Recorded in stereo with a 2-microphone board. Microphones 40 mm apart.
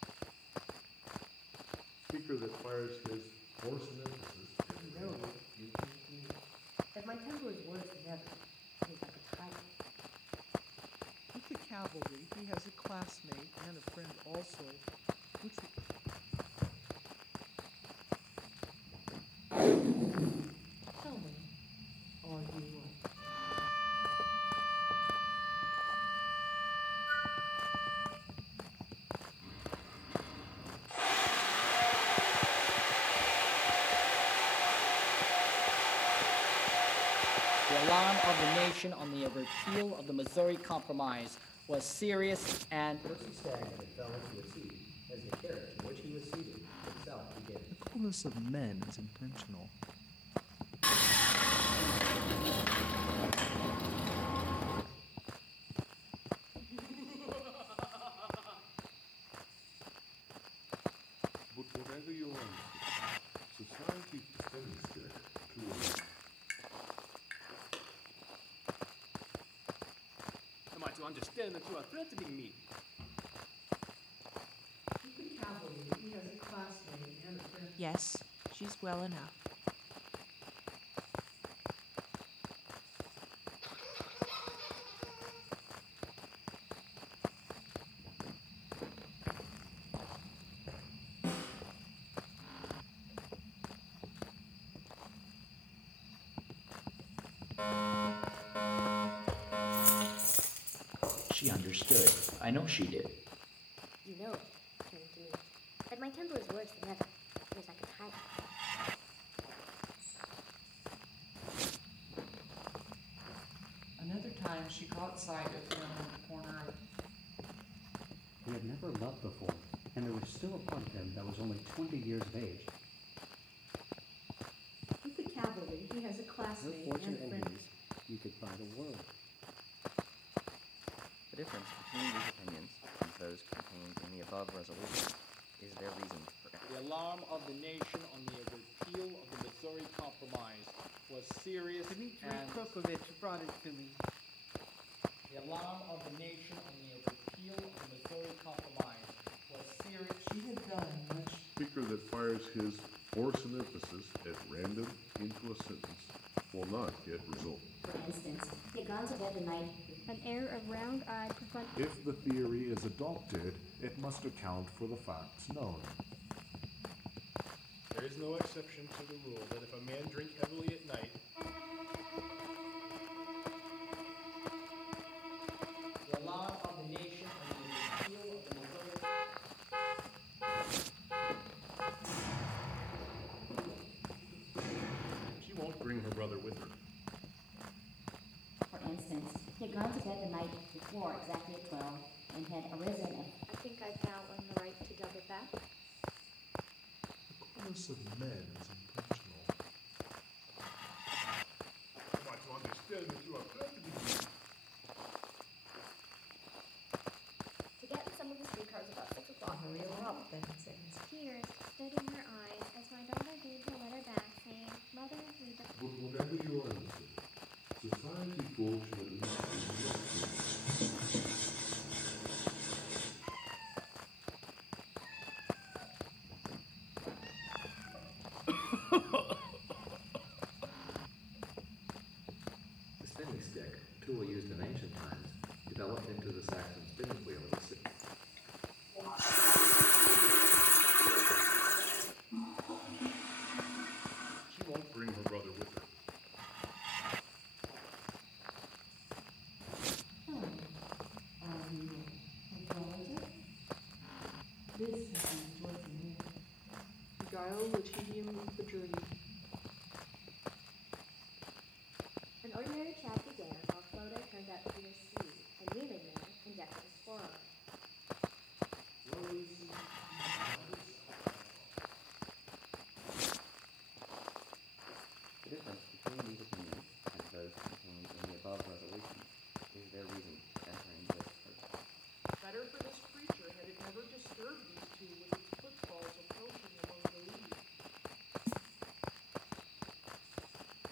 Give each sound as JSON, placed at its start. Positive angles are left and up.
{"t": 2.1, "sound": "a man speaking", "side_deg": 55, "distance_m": 1.3}
{"t": 4.8, "sound": "a woman speaking", "side_deg": -60, "distance_m": 5.0}
{"t": 11.3, "sound": "a woman speaking", "side_deg": 5, "distance_m": 0.7}
{"t": 15.8, "sound": "knocking", "side_deg": 50, "distance_m": 0.7}
{"t": 19.5, "sound": "tape being pulled", "side_deg": -45, "distance_m": 1.7}
{"t": 21.0, "sound": "a woman speaking", "side_deg": 20, "distance_m": 3.0}
{"t": 23.2, "sound": "a violin", "side_deg": -5, "distance_m": 5.5}
{"t": 27.1, "sound": "a flute", "side_deg": 50, "distance_m": 7.0}
{"t": 29.4, "sound": "an explosion", "side_deg": -40, "distance_m": 9.0}
{"t": 30.9, "sound": "a scream", "side_deg": 45, "distance_m": 1.5}
{"t": 37.7, "sound": "a man speaking", "side_deg": -5, "distance_m": 0.8}
{"t": 43.1, "sound": "a man speaking", "side_deg": 0, "distance_m": 3.5}
{"t": 47.7, "sound": "a man speaking", "side_deg": 5, "distance_m": 0.5}
{"t": 50.8, "sound": "sawing", "side_deg": 40, "distance_m": 1.1}
{"t": 56.6, "sound": "laughter", "side_deg": -15, "distance_m": 4.5}
{"t": 61.5, "sound": "a man speaking", "side_deg": 45, "distance_m": 1.3}
{"t": 64.3, "sound": "a man speaking", "side_deg": 50, "distance_m": 8.5}
{"t": 66.0, "sound": "tapping", "side_deg": -25, "distance_m": 2.0}
{"t": 67.7, "sound": "a clap", "side_deg": -20, "distance_m": 2.5}
{"t": 70.8, "sound": "a man speaking", "side_deg": -5, "distance_m": 1.3}
{"t": 73.0, "sound": "a cupboard door", "side_deg": 15, "distance_m": 5.5}
{"t": 75.0, "sound": "a woman speaking", "side_deg": 60, "distance_m": 9.0}
{"t": 77.8, "sound": "a woman speaking", "side_deg": 25, "distance_m": 0.5}
{"t": 83.6, "sound": "a squeak", "side_deg": 35, "distance_m": 8.5}
{"t": 89.3, "sound": "footsteps", "side_deg": -40, "distance_m": 0.9}
{"t": 91.2, "sound": "a snare drum", "side_deg": 85, "distance_m": 7.0}
{"t": 97.6, "sound": "a fire alarm", "side_deg": 55, "distance_m": 4.5}
{"t": 99.3, "sound": "keys jangling", "side_deg": 75, "distance_m": 3.0}
{"t": 101.3, "sound": "a man speaking", "side_deg": -35, "distance_m": 2.0}
{"t": 104.0, "sound": "a woman speaking", "side_deg": 5, "distance_m": 1.4}
{"t": 110.0, "sound": "a bird", "side_deg": 10, "distance_m": 8.0}
{"t": 114.0, "sound": "a woman speaking", "side_deg": -15, "distance_m": 4.0}
{"t": 115.7, "sound": "a clap", "side_deg": -20, "distance_m": 6.5}
{"t": 118.5, "sound": "a man speaking", "side_deg": -55, "distance_m": 1.5}
{"t": 125.0, "sound": "a woman speaking", "side_deg": -65, "distance_m": 2.5}
{"t": 126.5, "sound": "a man speaking", "side_deg": 35, "distance_m": 1.1}
{"t": 131.3, "sound": "a man speaking", "side_deg": 15, "distance_m": 0.7}
{"t": 136.7, "sound": "a man speaking", "side_deg": -25, "distance_m": 1.3}
{"t": 141.9, "sound": "a man speaking", "side_deg": 50, "distance_m": 1.1}
{"t": 145.3, "sound": "a man speaking", "side_deg": 50, "distance_m": 4.0}
{"t": 150.2, "sound": "a woman speaking", "side_deg": 70, "distance_m": 6.5}
{"t": 151.6, "sound": "a man speaking", "side_deg": -25, "distance_m": 1.1}
{"t": 157.9, "sound": "a woman speaking", "side_deg": 70, "distance_m": 8.0}
{"t": 160.1, "sound": "a woman speaking", "side_deg": 55, "distance_m": 1.0}
{"t": 161.8, "sound": "a man speaking", "side_deg": -65, "distance_m": 1.1}
{"t": 167.9, "sound": "a man speaking", "side_deg": 20, "distance_m": 2.0}
{"t": 171.3, "sound": "a violin", "side_deg": -55, "distance_m": 3.0}
{"t": 176.1, "sound": "a man speaking", "side_deg": 30, "distance_m": 8.5}
{"t": 179.0, "sound": "an alarm", "side_deg": -45, "distance_m": 1.4}
{"t": 182.0, "sound": "an explosion", "side_deg": 75, "distance_m": 7.5}
{"t": 185.4, "sound": "a man speaking", "side_deg": -45, "distance_m": 2.0}
{"t": 188.7, "sound": "a woman speaking", "side_deg": -45, "distance_m": 5.5}
{"t": 193.5, "sound": "a woman speaking", "side_deg": -35, "distance_m": 2.5}
{"t": 197.3, "sound": "a man speaking", "side_deg": 10, "distance_m": 2.5}
{"t": 202.2, "sound": "a man speaking", "side_deg": 50, "distance_m": 3.5}
{"t": 207.8, "sound": "a woman speaking", "side_deg": -55, "distance_m": 3.0}
{"t": 209.5, "sound": "a woman speaking", "side_deg": 80, "distance_m": 2.5}
{"t": 211.1, "sound": "a woman speaking", "side_deg": -20, "distance_m": 2.0}
{"t": 215.7, "sound": "a man speaking", "side_deg": 55, "distance_m": 7.5}
{"t": 219.2, "sound": "scissors", "side_deg": 40, "distance_m": 3.0}
{"t": 223.2, "sound": "a cat meowing", "side_deg": 20, "distance_m": 7.0}
{"t": 228.5, "sound": "a cough", "side_deg": 40, "distance_m": 0.8}
{"t": 233.0, "sound": "a man speaking", "side_deg": -25, "distance_m": 8.0}
{"t": 237.8, "sound": "a running tap", "side_deg": 75, "distance_m": 0.8}
{"t": 242.3, "sound": "a toilet flushing", "side_deg": 70, "distance_m": 6.5}
{"t": 244.5, "sound": "a man speaking", "side_deg": -20, "distance_m": 3.0}
{"t": 250.3, "sound": "a woman speaking", "side_deg": -10, "distance_m": 6.5}
{"t": 255.1, "sound": "a camera shutter", "side_deg": 55, "distance_m": 9.0}
{"t": 257.2, "sound": "a woman speaking", "side_deg": 35, "distance_m": 2.5}
{"t": 262.4, "sound": "a woman speaking", "side_deg": -45, "distance_m": 1.8}
{"t": 269.1, "sound": "a man speaking", "side_deg": 55, "distance_m": 8.0}
{"t": 275.4, "sound": "a man speaking", "side_deg": -60, "distance_m": 1.4}
{"t": 282.4, "sound": "a woman speaking", "side_deg": -35, "distance_m": 3.0}
{"t": 288.5, "sound": "a snare drum", "side_deg": -55, "distance_m": 0.6}